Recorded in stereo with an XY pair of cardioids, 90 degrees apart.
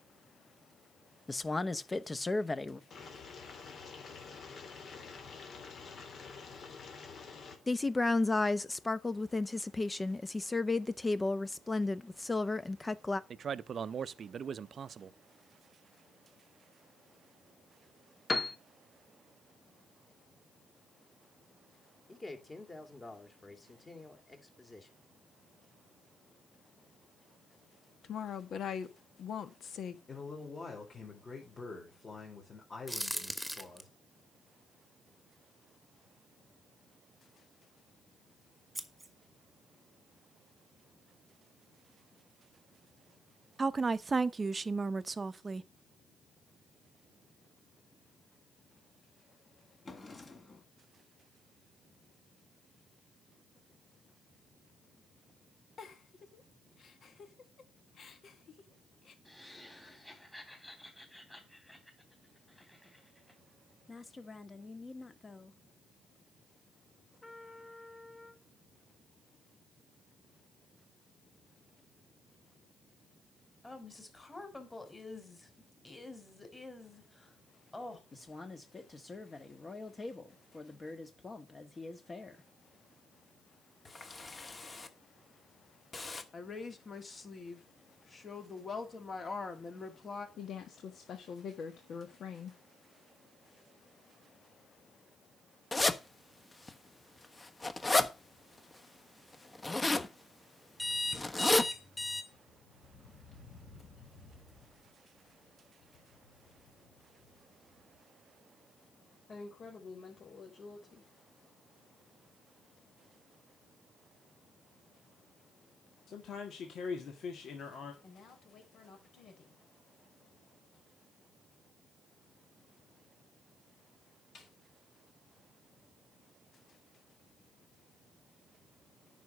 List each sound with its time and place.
1.3 s a man speaking: 25° left, 0.9 m
2.9 s boiling: 60° left, 3.5 m
7.7 s a woman speaking: 20° left, 0.5 m
13.3 s a man speaking: 55° right, 0.6 m
18.3 s a piano: 35° left, 1.1 m
22.1 s a man speaking: 25° left, 3 m
28.0 s a woman speaking: 65° left, 1.3 m
30.1 s a man speaking: 35° left, 4 m
32.9 s a crack: straight ahead, 1.6 m
38.8 s scissors: 15° right, 1.6 m
43.6 s a woman speaking: 30° right, 0.7 m
49.9 s a drawer: 35° left, 2 m
55.8 s a giggle: 60° left, 1.6 m
59.2 s laughter: 10° left, 3 m
63.9 s a woman speaking: 30° left, 1.7 m
67.2 s a trumpet: 25° left, 3.5 m
73.6 s a woman speaking: 15° left, 3.5 m
78.1 s a man speaking: 30° left, 1.6 m
83.8 s a running tap: 35° left, 1.6 m
86.3 s a woman speaking: 40° left, 2.5 m
90.4 s a woman speaking: 65° left, 1.5 m
95.7 s a zipper: 25° left, 1.2 m
100.8 s an alarm clock: 10° left, 3.5 m
102.3 s footsteps: 50° left, 5 m
109.3 s a woman speaking: 55° left, 3.5 m
116.1 s a man speaking: 70° left, 1.8 m
118.0 s a woman speaking: 70° left, 5 m
124.3 s a snare drum: 60° left, 6 m